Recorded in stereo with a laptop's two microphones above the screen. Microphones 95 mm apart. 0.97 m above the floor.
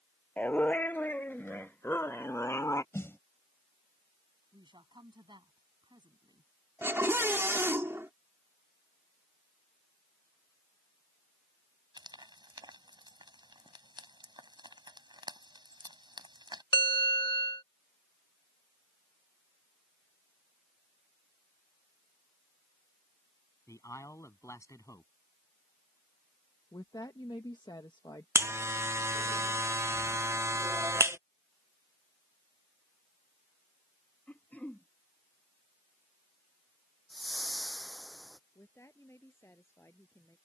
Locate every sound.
0.4 s a dog barking: 15° left (ahead or behind); by 2.8 s 30° left (ahead or behind)
2.9 s a snare drum: 25° left (ahead or behind)
4.5 s a woman speaking: 50° right (ahead or behind)
6.8 s a scream: 25° right (ahead or behind)
12.0 s frying: 50° right (ahead or behind)
16.7 s a bell: 60° left (ahead or behind)
23.7 s a man speaking: 30° left (ahead or behind)
26.7 s a woman speaking: 45° left (ahead or behind)
28.4 s a buzzer: 30° right (ahead or behind)
34.3 s throat clearing: 15° left (ahead or behind)
37.1 s a whoosh: centre (ahead or behind)
38.5 s a woman speaking: 25° left (ahead or behind)